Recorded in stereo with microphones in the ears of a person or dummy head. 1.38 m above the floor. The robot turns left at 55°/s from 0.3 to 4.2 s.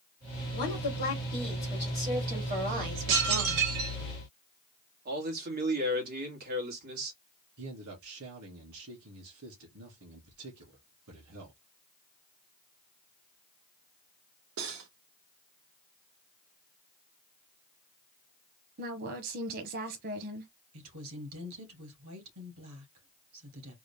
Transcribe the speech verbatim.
One of the black beads which had served him for eyes was gone. All his familiarity and carelessness. He ended up shouting and shaking his fist at nothing in particular, but it helped. My words seemed to exasperate him. It was indented with white and black, said the deputy.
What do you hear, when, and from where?
0.5 s a woman speaking: 75° left, 2.5 m; by 3.6 s 90° right, 2.5 m
3.1 s dishes clattering: 70° right, 2.0 m; by 4.0 s 120° right, 2.0 m
5.0 s a man speaking: 50° right (ahead or behind), 2 m
7.6 s a man speaking: 80° right, 2.0 m
14.6 s cutlery clinking: 60° right (ahead or behind), 1.0 m
18.8 s a woman speaking: 50° right (ahead or behind), 0.8 m
20.7 s a woman speaking: 85° right, 2.5 m